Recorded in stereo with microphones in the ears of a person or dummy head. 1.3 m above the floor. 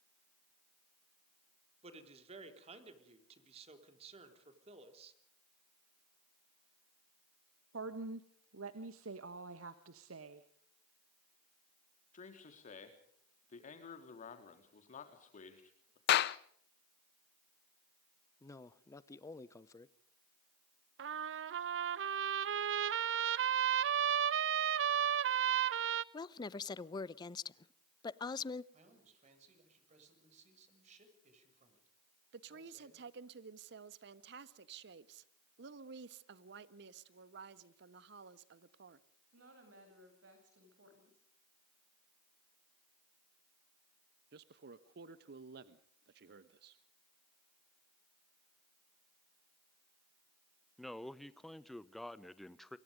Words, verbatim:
But it is very kind of you to be so concerned for Phyllis. Pardon, let me say all I have to say. Strange to say, the anger of the Ravarans was not assuaged. No, not the only comfort. Ralph never said a word against him, but Osmond... I almost fancied I should presently see some ship issue from it. The trees had taken to themselves fantastic shapes. Little wreaths of white mist were rising from the hollows of the park. Not a matter of vast importance. Just before a quarter to eleven that she heard this. No, he claimed to have gotten it in tri-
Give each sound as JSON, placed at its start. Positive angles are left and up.
{"t": 1.8, "sound": "a woman speaking", "side_deg": -35, "distance_m": 3.5}
{"t": 7.7, "sound": "a woman speaking", "side_deg": -85, "distance_m": 1.3}
{"t": 12.1, "sound": "a man speaking", "side_deg": 40, "distance_m": 3.5}
{"t": 16.1, "sound": "a clap", "side_deg": 60, "distance_m": 0.6}
{"t": 18.4, "sound": "a man speaking", "side_deg": 20, "distance_m": 0.8}
{"t": 21.0, "sound": "a trumpet", "side_deg": -70, "distance_m": 0.8}
{"t": 26.1, "sound": "a woman speaking", "side_deg": 25, "distance_m": 0.9}
{"t": 28.7, "sound": "a man speaking", "side_deg": -40, "distance_m": 7.0}
{"t": 32.3, "sound": "a woman speaking", "side_deg": -65, "distance_m": 1.2}
{"t": 39.3, "sound": "a woman speaking", "side_deg": -70, "distance_m": 8.0}
{"t": 44.3, "sound": "a man speaking", "side_deg": -55, "distance_m": 0.9}
{"t": 50.8, "sound": "a man speaking", "side_deg": 0, "distance_m": 1.0}